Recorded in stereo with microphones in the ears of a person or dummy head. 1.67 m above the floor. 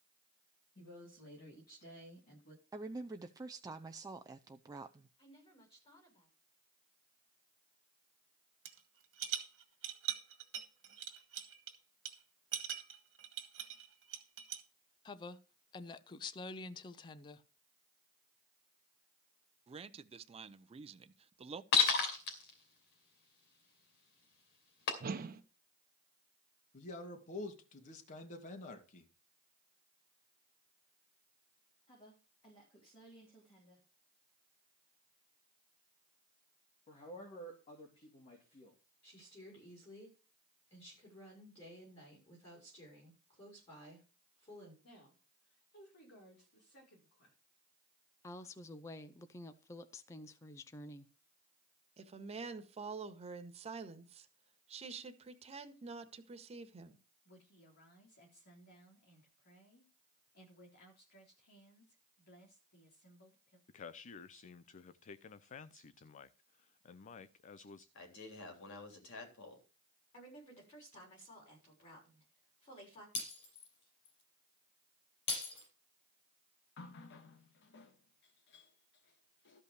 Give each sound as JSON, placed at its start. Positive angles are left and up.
{"t": 0.8, "sound": "a woman speaking", "side_deg": 50, "distance_m": 8.0}
{"t": 2.7, "sound": "a woman speaking", "side_deg": -20, "distance_m": 0.6}
{"t": 5.2, "sound": "a woman speaking", "side_deg": 35, "distance_m": 6.0}
{"t": 8.7, "sound": "a rattle", "side_deg": -75, "distance_m": 2.0}
{"t": 15.1, "sound": "a woman speaking", "side_deg": 25, "distance_m": 0.9}
{"t": 19.7, "sound": "a man speaking", "side_deg": -35, "distance_m": 0.8}
{"t": 21.7, "sound": "breaking glass", "side_deg": 65, "distance_m": 2.5}
{"t": 25.0, "sound": "a whoosh", "side_deg": -50, "distance_m": 1.1}
{"t": 26.7, "sound": "a man speaking", "side_deg": 45, "distance_m": 2.0}
{"t": 31.9, "sound": "a woman speaking", "side_deg": 30, "distance_m": 3.5}
{"t": 36.9, "sound": "a man speaking", "side_deg": 35, "distance_m": 2.5}
{"t": 39.0, "sound": "a woman speaking", "side_deg": 35, "distance_m": 5.5}
{"t": 44.8, "sound": "a woman speaking", "side_deg": 65, "distance_m": 6.0}
{"t": 48.2, "sound": "a woman speaking", "side_deg": 15, "distance_m": 0.7}
{"t": 52.0, "sound": "a woman speaking", "side_deg": -40, "distance_m": 1.6}
{"t": 57.2, "sound": "a woman speaking", "side_deg": 60, "distance_m": 3.5}
{"t": 63.7, "sound": "a man speaking", "side_deg": 45, "distance_m": 0.7}
{"t": 68.0, "sound": "a man speaking", "side_deg": 80, "distance_m": 3.5}
{"t": 70.1, "sound": "a woman speaking", "side_deg": 45, "distance_m": 6.5}
{"t": 73.2, "sound": "breaking glass", "side_deg": 70, "distance_m": 5.5}
{"t": 76.8, "sound": "a running tap", "side_deg": 65, "distance_m": 1.4}